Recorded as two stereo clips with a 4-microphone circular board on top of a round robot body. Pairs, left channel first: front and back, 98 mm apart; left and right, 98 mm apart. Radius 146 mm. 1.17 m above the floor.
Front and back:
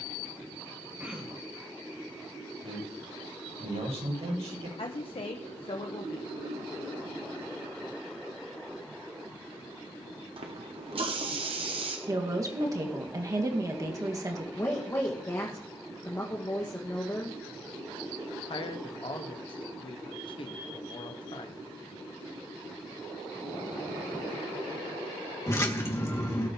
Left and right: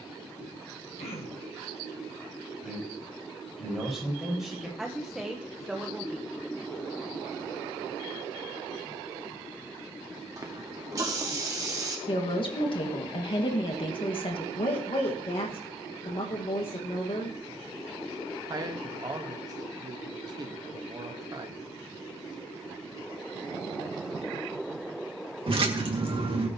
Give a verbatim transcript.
And you know something? As you say, so it will be. He arose from the table and handed me a daintily scented. Wait, wait, gasped the muffled voice of Milburn. Hired your augurs that you would be cheated for the moral price.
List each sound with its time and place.
1.0 s throat clearing: 105° left, 1.8 m
2.6 s a man speaking: 175° right, 6.5 m
4.8 s a woman speaking: 5° right, 1.1 m
10.4 s a running tap: 150° right, 1.4 m
12.1 s a woman speaking: 125° left, 2 m
14.6 s a woman speaking: 65° left, 1.8 m
18.5 s a man speaking: 40° right, 1.3 m
25.5 s a splash: 60° right, 2 m